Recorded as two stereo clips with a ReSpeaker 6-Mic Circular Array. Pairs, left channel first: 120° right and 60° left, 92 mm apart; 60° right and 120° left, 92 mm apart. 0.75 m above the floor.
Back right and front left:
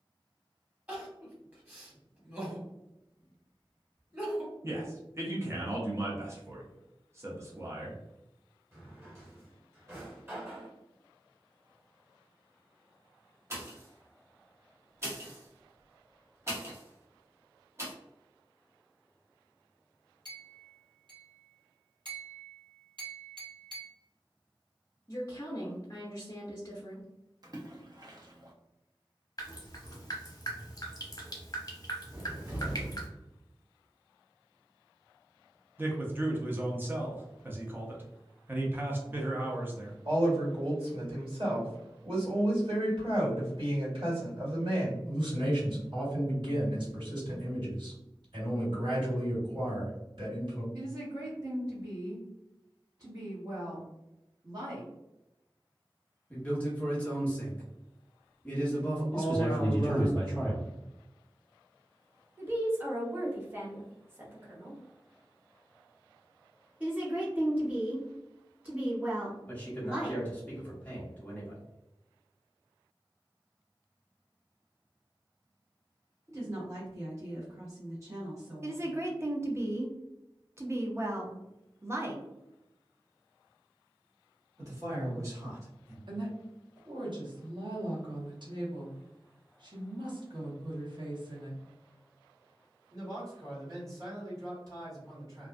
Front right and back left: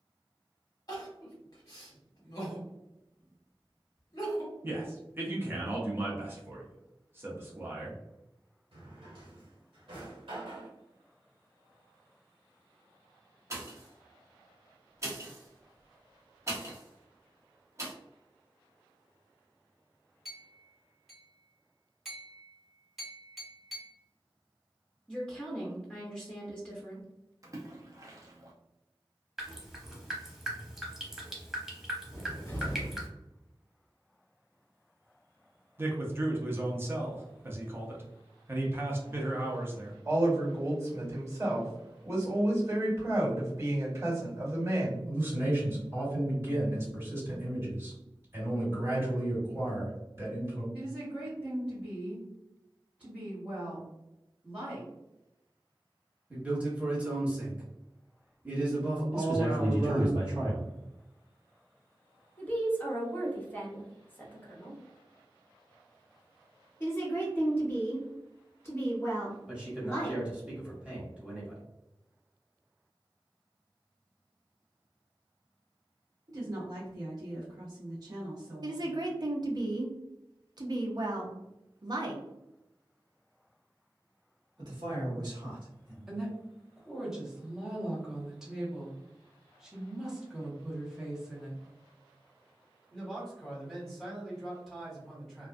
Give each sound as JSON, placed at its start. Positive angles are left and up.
{"t": 0.9, "sound": "crying", "azimuth_deg": -15, "distance_m": 0.9}
{"t": 4.6, "sound": "a man speaking", "azimuth_deg": 80, "distance_m": 0.6}
{"t": 8.7, "sound": "a drawer", "azimuth_deg": 120, "distance_m": 1.2}
{"t": 13.5, "sound": "a pop", "azimuth_deg": 95, "distance_m": 0.9}
{"t": 20.2, "sound": "a clink", "azimuth_deg": 35, "distance_m": 1.5}
{"t": 25.1, "sound": "a woman speaking", "azimuth_deg": -130, "distance_m": 0.6}
{"t": 27.4, "sound": "a splash", "azimuth_deg": 85, "distance_m": 0.7}
{"t": 29.4, "sound": "dripping", "azimuth_deg": -155, "distance_m": 0.7}
{"t": 32.1, "sound": "a cupboard door", "azimuth_deg": 10, "distance_m": 1.6}
{"t": 35.8, "sound": "a man speaking", "azimuth_deg": 100, "distance_m": 0.5}
{"t": 40.0, "sound": "a woman speaking", "azimuth_deg": 60, "distance_m": 1.7}
{"t": 45.1, "sound": "a man speaking", "azimuth_deg": 70, "distance_m": 2.0}
{"t": 50.7, "sound": "a woman speaking", "azimuth_deg": 55, "distance_m": 1.2}
{"t": 56.3, "sound": "a man speaking", "azimuth_deg": 180, "distance_m": 0.9}
{"t": 59.1, "sound": "a man speaking", "azimuth_deg": 55, "distance_m": 1.5}
{"t": 62.4, "sound": "a woman speaking", "azimuth_deg": 5, "distance_m": 0.9}
{"t": 66.8, "sound": "a woman speaking", "azimuth_deg": -5, "distance_m": 1.3}
{"t": 69.5, "sound": "a man speaking", "azimuth_deg": -175, "distance_m": 1.1}
{"t": 76.3, "sound": "a woman speaking", "azimuth_deg": 100, "distance_m": 0.7}
{"t": 78.6, "sound": "a woman speaking", "azimuth_deg": 110, "distance_m": 0.6}
{"t": 84.6, "sound": "a man speaking", "azimuth_deg": 105, "distance_m": 1.4}
{"t": 86.1, "sound": "a woman speaking", "azimuth_deg": 35, "distance_m": 0.9}
{"t": 92.9, "sound": "a man speaking", "azimuth_deg": 25, "distance_m": 1.5}